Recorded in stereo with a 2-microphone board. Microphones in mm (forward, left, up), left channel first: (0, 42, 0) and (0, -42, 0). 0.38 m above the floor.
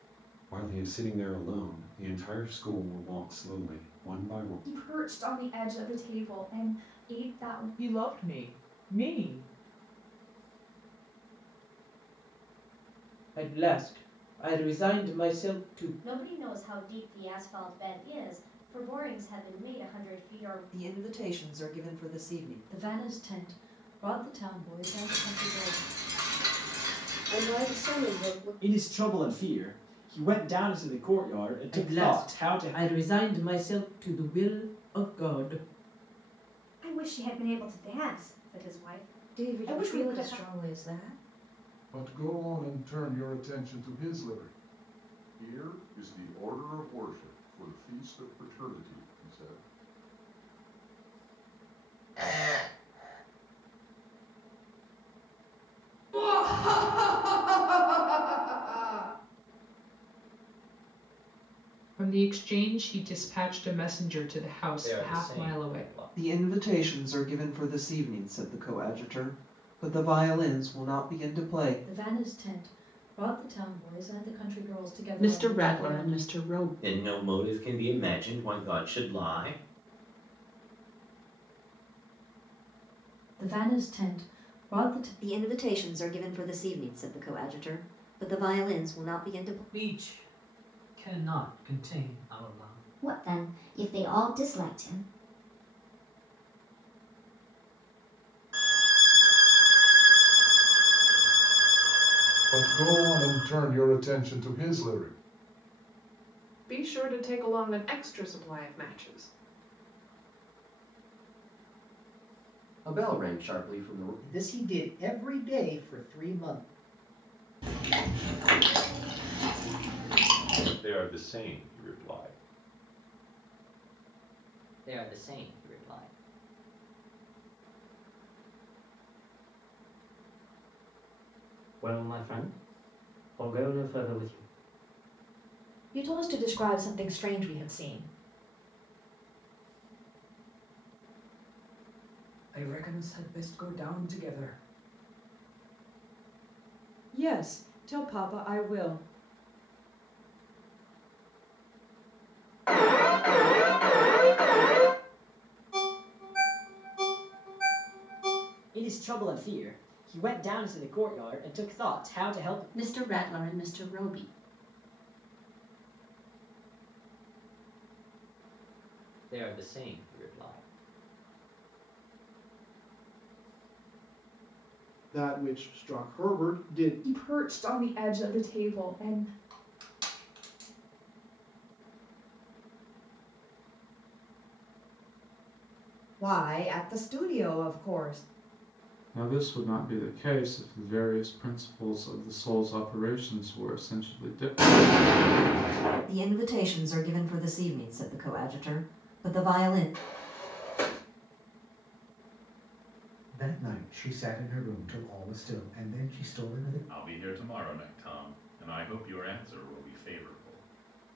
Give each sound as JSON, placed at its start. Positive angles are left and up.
{"t": 0.5, "sound": "a man speaking", "side_deg": 25, "distance_m": 0.9}
{"t": 4.7, "sound": "a woman speaking", "side_deg": -45, "distance_m": 1.7}
{"t": 7.8, "sound": "a woman speaking", "side_deg": 25, "distance_m": 1.5}
{"t": 13.4, "sound": "a woman speaking", "side_deg": 30, "distance_m": 1.0}
{"t": 16.0, "sound": "a woman speaking", "side_deg": -50, "distance_m": 1.6}
{"t": 20.7, "sound": "a woman speaking", "side_deg": 0, "distance_m": 1.3}
{"t": 22.7, "sound": "a woman speaking", "side_deg": -55, "distance_m": 1.6}
{"t": 24.8, "sound": "a chime", "side_deg": -45, "distance_m": 0.8}
{"t": 27.3, "sound": "a woman speaking", "side_deg": -40, "distance_m": 1.0}
{"t": 28.6, "sound": "a man speaking", "side_deg": -50, "distance_m": 1.2}
{"t": 31.7, "sound": "a woman speaking", "side_deg": 30, "distance_m": 1.0}
{"t": 36.8, "sound": "a woman speaking", "side_deg": -15, "distance_m": 2.5}
{"t": 39.4, "sound": "a woman speaking", "side_deg": -25, "distance_m": 0.8}
{"t": 41.9, "sound": "a man speaking", "side_deg": 5, "distance_m": 2.0}
{"t": 45.4, "sound": "a man speaking", "side_deg": -50, "distance_m": 1.5}
{"t": 52.2, "sound": "a squeak", "side_deg": 5, "distance_m": 1.3}
{"t": 56.1, "sound": "laughter", "side_deg": 0, "distance_m": 1.6}
{"t": 62.0, "sound": "a woman speaking", "side_deg": -5, "distance_m": 1.2}
{"t": 64.8, "sound": "a man speaking", "side_deg": -50, "distance_m": 1.9}
{"t": 66.2, "sound": "a woman speaking", "side_deg": 10, "distance_m": 1.7}
{"t": 71.8, "sound": "a woman speaking", "side_deg": -20, "distance_m": 1.7}
{"t": 75.2, "sound": "a woman speaking", "side_deg": 20, "distance_m": 0.8}
{"t": 76.8, "sound": "a man speaking", "side_deg": -30, "distance_m": 1.3}
{"t": 83.4, "sound": "a woman speaking", "side_deg": -20, "distance_m": 1.7}
{"t": 85.2, "sound": "a woman speaking", "side_deg": 10, "distance_m": 0.8}
{"t": 89.7, "sound": "a man speaking", "side_deg": -35, "distance_m": 2.5}
{"t": 93.0, "sound": "a woman speaking", "side_deg": -35, "distance_m": 2.5}
{"t": 98.5, "sound": "a violin", "side_deg": -40, "distance_m": 0.7}
{"t": 102.5, "sound": "a man speaking", "side_deg": 5, "distance_m": 1.6}
{"t": 106.7, "sound": "a woman speaking", "side_deg": 5, "distance_m": 1.4}
{"t": 112.8, "sound": "a man speaking", "side_deg": -25, "distance_m": 1.5}
{"t": 114.2, "sound": "a man speaking", "side_deg": 20, "distance_m": 1.5}
{"t": 117.6, "sound": "chewing", "side_deg": -80, "distance_m": 0.7}
{"t": 120.8, "sound": "a man speaking", "side_deg": 25, "distance_m": 2.0}
{"t": 124.9, "sound": "a man speaking", "side_deg": -20, "distance_m": 1.0}
{"t": 131.8, "sound": "a man speaking", "side_deg": -40, "distance_m": 1.1}
{"t": 135.9, "sound": "a woman speaking", "side_deg": -25, "distance_m": 1.0}
{"t": 142.5, "sound": "a woman speaking", "side_deg": -40, "distance_m": 1.7}
{"t": 147.1, "sound": "a woman speaking", "side_deg": 0, "distance_m": 0.8}
{"t": 152.7, "sound": "an alarm", "side_deg": 15, "distance_m": 0.5}
{"t": 155.7, "sound": "a ringtone", "side_deg": 10, "distance_m": 1.4}
{"t": 158.7, "sound": "a man speaking", "side_deg": -50, "distance_m": 1.3}
{"t": 162.7, "sound": "a woman speaking", "side_deg": 20, "distance_m": 1.5}
{"t": 169.3, "sound": "a man speaking", "side_deg": -10, "distance_m": 1.0}
{"t": 175.1, "sound": "a man speaking", "side_deg": 10, "distance_m": 0.9}
{"t": 177.0, "sound": "a woman speaking", "side_deg": -30, "distance_m": 1.8}
{"t": 179.5, "sound": "crushing", "side_deg": -80, "distance_m": 1.7}
{"t": 186.2, "sound": "a woman speaking", "side_deg": 30, "distance_m": 0.9}
{"t": 189.1, "sound": "a man speaking", "side_deg": 25, "distance_m": 1.1}
{"t": 194.6, "sound": "an explosion", "side_deg": -20, "distance_m": 2.5}
{"t": 196.1, "sound": "a woman speaking", "side_deg": -35, "distance_m": 2.5}
{"t": 199.9, "sound": "a sliding door", "side_deg": 25, "distance_m": 0.6}
{"t": 203.3, "sound": "a man speaking", "side_deg": -35, "distance_m": 2.0}
{"t": 206.9, "sound": "a man speaking", "side_deg": -25, "distance_m": 1.6}